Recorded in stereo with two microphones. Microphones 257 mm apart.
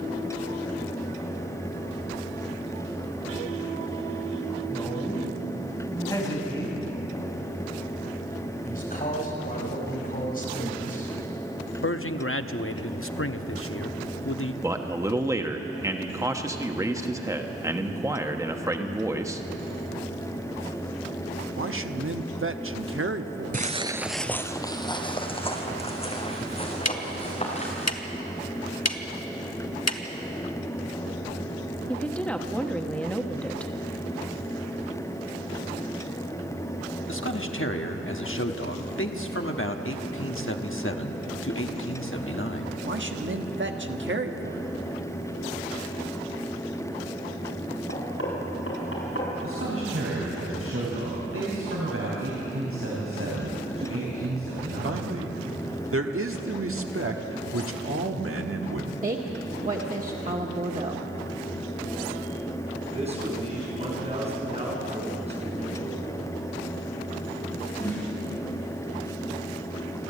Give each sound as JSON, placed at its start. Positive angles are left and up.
{"t": 4.7, "sound": "a woman speaking", "side_deg": 10, "distance_m": 4.5}
{"t": 8.7, "sound": "a man speaking", "side_deg": 35, "distance_m": 5.0}
{"t": 11.8, "sound": "a man speaking", "side_deg": 55, "distance_m": 0.7}
{"t": 14.6, "sound": "a man speaking", "side_deg": -10, "distance_m": 1.1}
{"t": 21.6, "sound": "a man speaking", "side_deg": -55, "distance_m": 0.8}
{"t": 23.5, "sound": "footsteps", "side_deg": -35, "distance_m": 0.7}
{"t": 26.9, "sound": "ticking", "side_deg": 75, "distance_m": 1.0}
{"t": 31.9, "sound": "a woman speaking", "side_deg": 5, "distance_m": 1.1}
{"t": 37.1, "sound": "a man speaking", "side_deg": 50, "distance_m": 1.3}
{"t": 42.9, "sound": "a man speaking", "side_deg": -50, "distance_m": 1.3}
{"t": 47.9, "sound": "knocking", "side_deg": 60, "distance_m": 6.0}
{"t": 49.4, "sound": "a man speaking", "side_deg": -60, "distance_m": 4.0}
{"t": 54.8, "sound": "a man speaking", "side_deg": -55, "distance_m": 1.3}
{"t": 59.0, "sound": "a woman speaking", "side_deg": -30, "distance_m": 1.2}
{"t": 62.9, "sound": "a man speaking", "side_deg": -25, "distance_m": 5.5}
{"t": 67.8, "sound": "a snare drum", "side_deg": 10, "distance_m": 8.0}